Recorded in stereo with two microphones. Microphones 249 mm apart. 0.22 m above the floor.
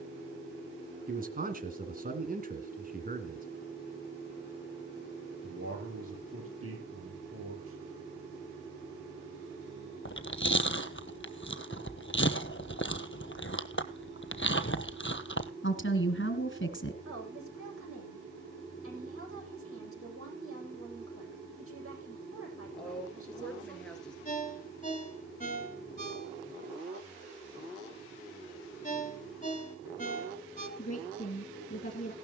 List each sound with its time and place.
1.1 s a man speaking: 35° right (ahead or behind), 2.0 m
5.4 s a man speaking: 65° right (ahead or behind), 8.5 m
10.1 s chewing: 50° left (ahead or behind), 0.9 m
15.6 s a woman speaking: 55° left (ahead or behind), 2 m
17.1 s a woman speaking: 65° right (ahead or behind), 8 m
22.8 s a woman speaking: 5° left (ahead or behind), 3.5 m
24.2 s a ringtone: 30° left (ahead or behind), 2 m
30.8 s a woman speaking: 30° left (ahead or behind), 2.5 m